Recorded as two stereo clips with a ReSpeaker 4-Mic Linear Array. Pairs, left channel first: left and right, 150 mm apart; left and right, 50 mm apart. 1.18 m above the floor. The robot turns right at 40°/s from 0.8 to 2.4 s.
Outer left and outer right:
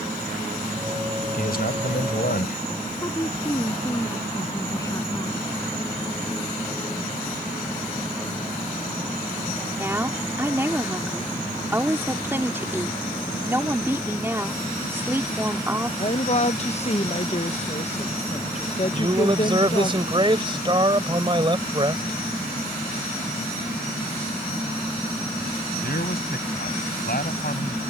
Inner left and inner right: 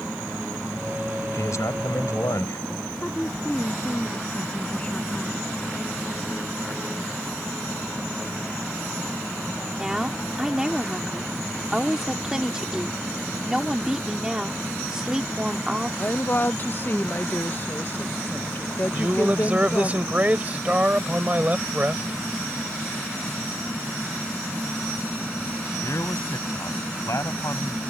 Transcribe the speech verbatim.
He has not come into one. Now, I never hungry. Always have plenty to eat. No one beat me now. Sleep warm off. I'm glad to see, my dear Circe, that you, you will observe this engraved star upon my left breast. Here was Picard, flat upon his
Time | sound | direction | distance
1.3 | a man speaking | 60° left | ?
2.9 | a woman speaking | 20° left (ahead or behind) | ?
9.8 | a woman speaking | 15° right (ahead or behind) | ?
16.0 | a woman speaking | 40° left (ahead or behind) | ?
18.9 | a man speaking | 30° right (ahead or behind) | ?
25.8 | a man speaking | 70° left (ahead or behind) | ?